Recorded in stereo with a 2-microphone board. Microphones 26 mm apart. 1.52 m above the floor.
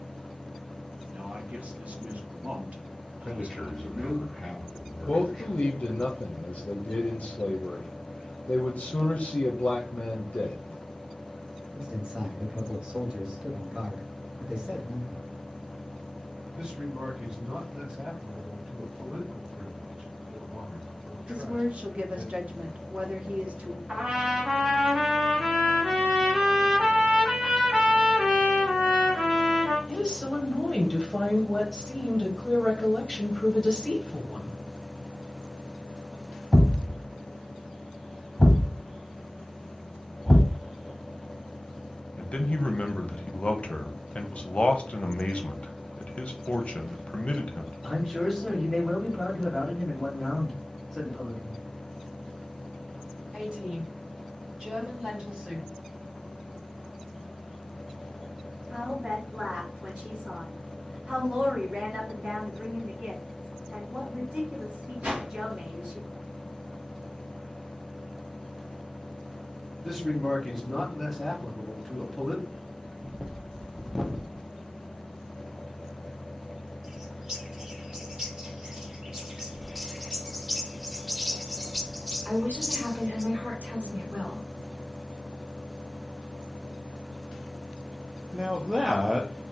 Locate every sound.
1.1 s a man speaking: 65° right (ahead or behind), 0.9 m
3.2 s a man speaking: 20° left (ahead or behind), 1.3 m
5.0 s a man speaking: 80° left, 0.6 m
11.8 s a man speaking: 40° right (ahead or behind), 1.4 m
16.5 s a man speaking: 35° right (ahead or behind), 1.9 m
21.3 s a woman speaking: 55° right (ahead or behind), 0.8 m
23.9 s a trumpet: 45° right (ahead or behind), 1.4 m
29.9 s a woman speaking: 30° left (ahead or behind), 1.5 m
36.5 s a thud: centre (ahead or behind), 1.3 m
42.2 s a man speaking: 55° left (ahead or behind), 0.7 m
47.8 s a man speaking: centre (ahead or behind), 1.6 m
53.3 s a woman speaking: 30° right (ahead or behind), 2 m
58.7 s a woman speaking: 35° right (ahead or behind), 2 m
65.0 s a whoosh: 55° right (ahead or behind), 1.5 m
69.8 s a man speaking: 5° right (ahead or behind), 1.1 m
72.5 s breathing: 5° right (ahead or behind), 0.6 m
76.8 s a bird: 25° right (ahead or behind), 0.7 m
82.2 s a woman speaking: 75° right (ahead or behind), 1.7 m
88.3 s a man speaking: 25° right (ahead or behind), 0.5 m